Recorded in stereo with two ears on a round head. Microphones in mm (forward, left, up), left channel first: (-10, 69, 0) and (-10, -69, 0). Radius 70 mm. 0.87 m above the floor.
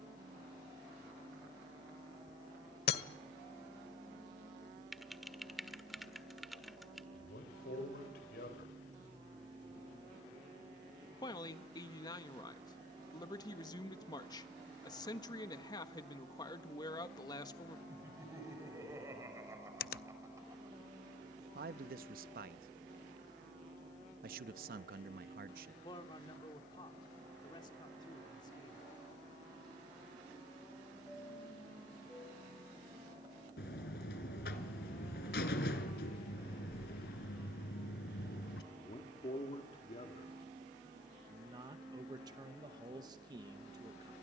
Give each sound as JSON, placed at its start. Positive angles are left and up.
{"t": 2.9, "sound": "breaking glass", "side_deg": 70, "distance_m": 1.4}
{"t": 4.9, "sound": "typing on a keyboard", "side_deg": 0, "distance_m": 1.5}
{"t": 7.1, "sound": "a man speaking", "side_deg": 70, "distance_m": 4.5}
{"t": 11.2, "sound": "a man speaking", "side_deg": 25, "distance_m": 1.3}
{"t": 17.9, "sound": "laughter", "side_deg": -15, "distance_m": 5.0}
{"t": 19.8, "sound": "a finger snap", "side_deg": 65, "distance_m": 0.6}
{"t": 21.6, "sound": "a man speaking", "side_deg": -60, "distance_m": 0.8}
{"t": 25.8, "sound": "a man speaking", "side_deg": 30, "distance_m": 1.9}
{"t": 31.1, "sound": "a chime", "side_deg": 10, "distance_m": 4.5}
{"t": 33.6, "sound": "a buzzer", "side_deg": 70, "distance_m": 2.0}
{"t": 38.7, "sound": "a man speaking", "side_deg": 35, "distance_m": 2.0}
{"t": 41.3, "sound": "a man speaking", "side_deg": -25, "distance_m": 0.9}